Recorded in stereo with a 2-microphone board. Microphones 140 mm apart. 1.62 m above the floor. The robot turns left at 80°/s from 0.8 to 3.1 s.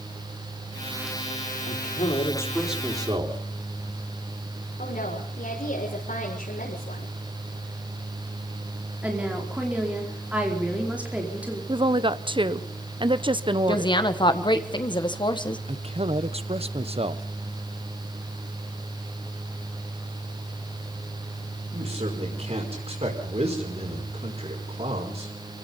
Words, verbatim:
I cannot express myself. Oh no, the idea is a fine, tremendous one. And now, Cornelia, I really must beg you to... We've only got two, and they've just been ordered. Georgiana thought great things of his horses. I cannot express myself. You certainly can't expect wisdom in a country of clouds.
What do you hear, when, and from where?
1.7 s a man speaking: 80° left, 4.5 m; by 3.4 s 35° right, 4.5 m
4.8 s a woman speaking: 80° left, 6 m
9.0 s a woman speaking: 10° right (ahead or behind), 4.5 m
11.7 s a woman speaking: 35° right (ahead or behind), 1.1 m
13.7 s a woman speaking: 35° left (ahead or behind), 1.6 m
15.7 s a man speaking: 45° right (ahead or behind), 1.0 m
21.7 s a man speaking: 50° right (ahead or behind), 5 m